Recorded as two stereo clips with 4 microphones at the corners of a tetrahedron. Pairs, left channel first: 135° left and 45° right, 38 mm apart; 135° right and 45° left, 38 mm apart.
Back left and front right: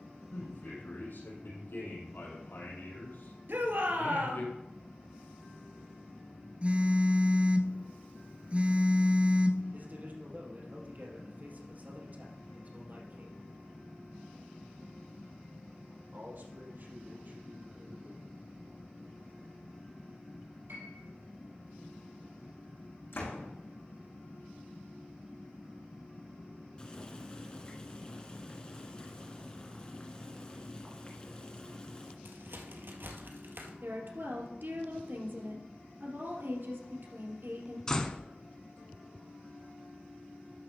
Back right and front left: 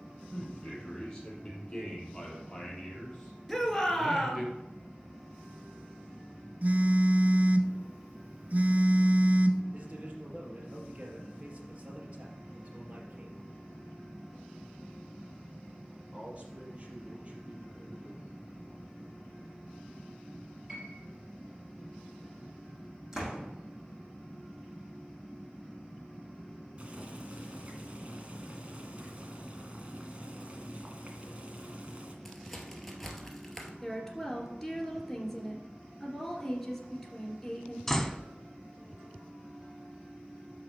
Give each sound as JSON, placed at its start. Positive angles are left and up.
{"t": 0.3, "sound": "a man speaking", "azimuth_deg": 155, "distance_m": 5.5}
{"t": 3.5, "sound": "a shout", "azimuth_deg": -45, "distance_m": 2.0}
{"t": 6.6, "sound": "a phone buzzing", "azimuth_deg": 10, "distance_m": 0.8}
{"t": 9.7, "sound": "a man speaking", "azimuth_deg": -5, "distance_m": 3.5}
{"t": 16.1, "sound": "a man speaking", "azimuth_deg": -10, "distance_m": 4.0}
{"t": 20.7, "sound": "a piano", "azimuth_deg": -30, "distance_m": 4.0}
{"t": 23.1, "sound": "a door slam", "azimuth_deg": 120, "distance_m": 5.5}
{"t": 26.8, "sound": "boiling", "azimuth_deg": 85, "distance_m": 1.7}
{"t": 32.2, "sound": "a crack", "azimuth_deg": -45, "distance_m": 1.9}
{"t": 33.8, "sound": "a woman speaking", "azimuth_deg": -50, "distance_m": 2.5}
{"t": 37.9, "sound": "a door slam", "azimuth_deg": 165, "distance_m": 0.8}